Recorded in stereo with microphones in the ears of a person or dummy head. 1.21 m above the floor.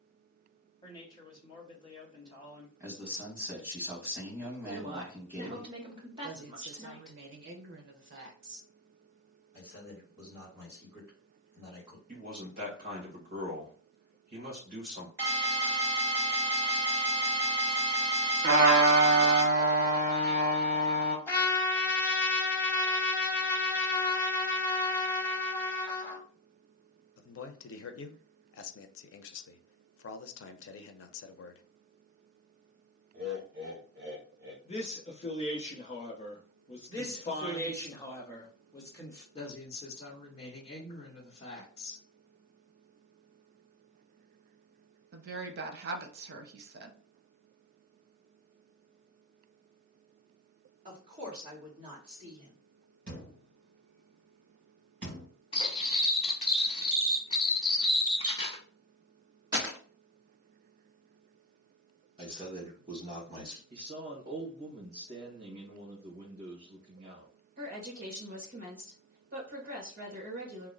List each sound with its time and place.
0.8 s a man speaking: 20° left (ahead or behind), 1.1 m
2.8 s a man speaking: 15° right (ahead or behind), 1.7 m
4.7 s a woman speaking: 35° right (ahead or behind), 1.1 m
6.2 s a woman speaking: 65° right (ahead or behind), 0.9 m
9.5 s a man speaking: 25° right (ahead or behind), 2 m
12.1 s a man speaking: 55° right (ahead or behind), 1.4 m
15.2 s an alarm: 70° right (ahead or behind), 1.9 m
18.4 s a trumpet: 55° right (ahead or behind), 0.9 m
21.3 s a trumpet: 15° left (ahead or behind), 0.7 m
27.2 s a man speaking: 85° left, 0.6 m
33.1 s laughter: 50° right (ahead or behind), 0.9 m
34.6 s a man speaking: 30° left (ahead or behind), 0.6 m
36.9 s a man speaking: 15° left (ahead or behind), 1.0 m
39.4 s a woman speaking: 25° left (ahead or behind), 0.9 m
45.1 s a woman speaking: 55° right (ahead or behind), 0.7 m
50.9 s a woman speaking: 40° right (ahead or behind), 1.7 m
53.1 s a thud: 60° right (ahead or behind), 1.6 m
55.5 s cutlery clinking: 25° left (ahead or behind), 0.7 m
59.5 s a gunshot: 25° right (ahead or behind), 0.9 m
62.2 s a man speaking: 30° right (ahead or behind), 0.9 m
63.7 s a man speaking: 60° right (ahead or behind), 1.3 m
67.6 s a woman speaking: 50° right (ahead or behind), 1.4 m